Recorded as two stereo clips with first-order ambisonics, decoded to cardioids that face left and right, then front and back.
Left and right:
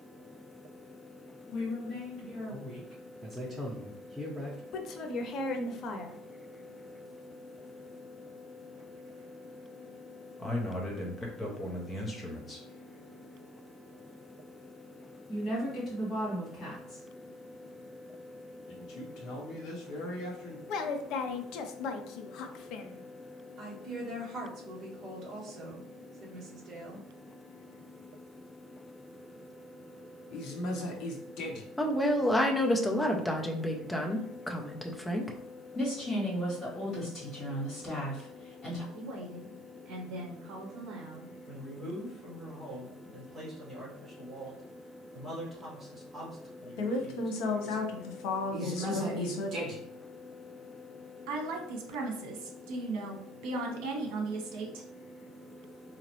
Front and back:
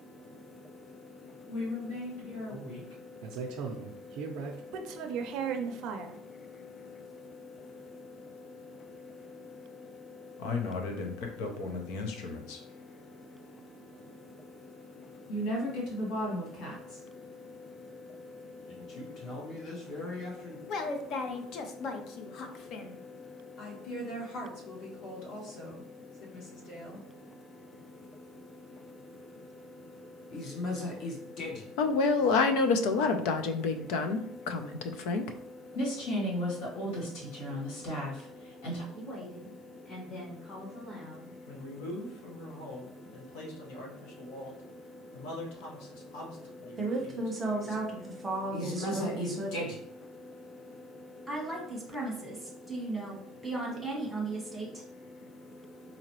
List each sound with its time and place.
1.5 s a woman speaking: 45° left, 0.9 m; by 3.0 s straight ahead, 3 m
3.2 s a man speaking: 175° left, 0.5 m
4.7 s a woman speaking: 145° left, 0.5 m
10.4 s a man speaking: 10° left, 0.8 m
15.3 s a woman speaking: 20° left, 2 m
18.7 s a man speaking: 50° left, 1.2 m
20.7 s a woman speaking: 50° left, 0.5 m
23.6 s a woman speaking: 30° right, 1.3 m
30.3 s a man speaking: 50° left, 1.0 m
31.8 s a woman speaking: 5° left, 0.5 m
35.8 s a woman speaking: 10° left, 2.5 m
38.9 s a woman speaking: 65° right, 0.8 m
41.5 s a man speaking: 5° right, 1.2 m
46.8 s a woman speaking: 100° left, 0.9 m
48.5 s a man speaking: 35° right, 1.6 m
51.3 s a woman speaking: 85° right, 1.0 m